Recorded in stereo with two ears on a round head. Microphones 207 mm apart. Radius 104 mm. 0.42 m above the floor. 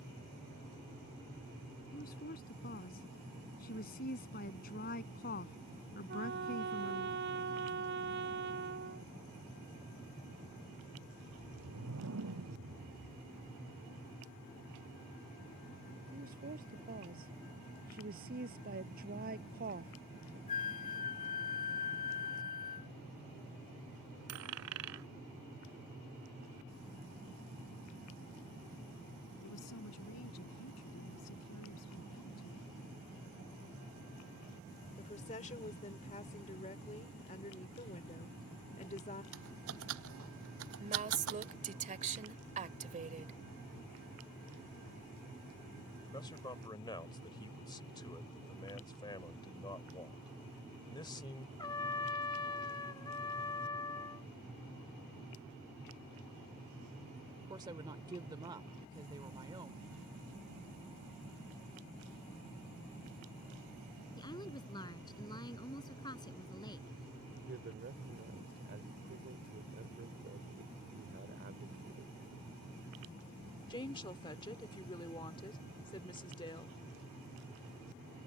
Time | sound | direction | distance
1.9 | a woman speaking | 40° left (ahead or behind) | ?
6.1 | a trumpet | 45° right (ahead or behind) | ?
11.3 | a whoosh | 70° right (ahead or behind) | ?
16.1 | a woman speaking | 40° right (ahead or behind) | ?
20.5 | a flute | 35° left (ahead or behind) | ?
24.3 | a dropped coin | 70° right (ahead or behind) | ?
29.4 | a woman speaking | 75° left (ahead or behind) | ?
35.0 | a woman speaking | 30° left (ahead or behind) | ?
39.3 | typing on a keyboard | 60° right (ahead or behind) | ?
40.8 | a woman speaking | 35° right (ahead or behind) | ?
46.1 | a man speaking | 20° left (ahead or behind) | ?
51.6 | a trumpet | 20° left (ahead or behind) | ?
57.5 | a woman speaking | 20° right (ahead or behind) | ?
64.2 | a woman speaking | 20° left (ahead or behind) | ?
67.5 | a man speaking | 50° right (ahead or behind) | ?
73.7 | a woman speaking | 20° left (ahead or behind) | ?